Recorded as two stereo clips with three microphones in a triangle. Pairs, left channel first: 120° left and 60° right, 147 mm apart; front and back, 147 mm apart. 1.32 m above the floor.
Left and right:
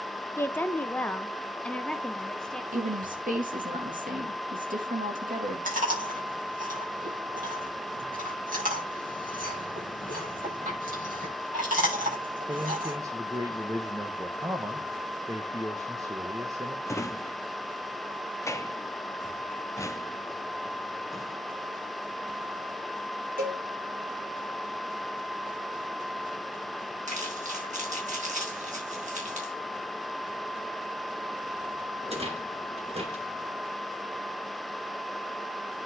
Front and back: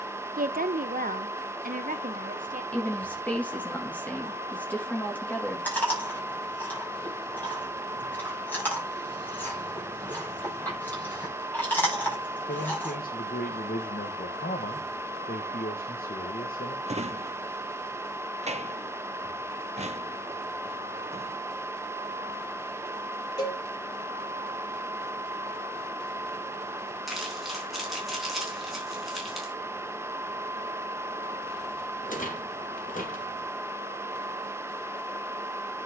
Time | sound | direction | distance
0.4 | a woman speaking | 165° right | 0.7 m
2.7 | a woman speaking | 80° right | 2.5 m
5.7 | chewing | 80° right | 7 m
12.5 | a man speaking | 10° left | 1.1 m
16.9 | a drawer | straight behind | 0.9 m
23.4 | a cowbell | 65° right | 7.5 m
27.1 | crumpling | 90° right | 4.5 m
32.0 | a rattle | 20° right | 2.5 m